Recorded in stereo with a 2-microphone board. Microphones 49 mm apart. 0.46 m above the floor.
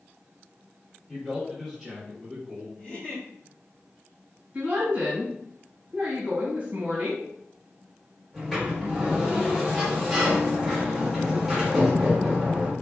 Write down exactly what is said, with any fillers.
He belted his jacket with a gold. To London? Where are you going this morning?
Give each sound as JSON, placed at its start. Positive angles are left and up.
{"t": 1.1, "sound": "a man speaking", "side_deg": 5, "distance_m": 1.1}
{"t": 2.8, "sound": "a giggle", "side_deg": 25, "distance_m": 1.2}
{"t": 4.5, "sound": "a woman speaking", "side_deg": -20, "distance_m": 1.5}
{"t": 8.3, "sound": "a sliding door", "side_deg": 0, "distance_m": 1.2}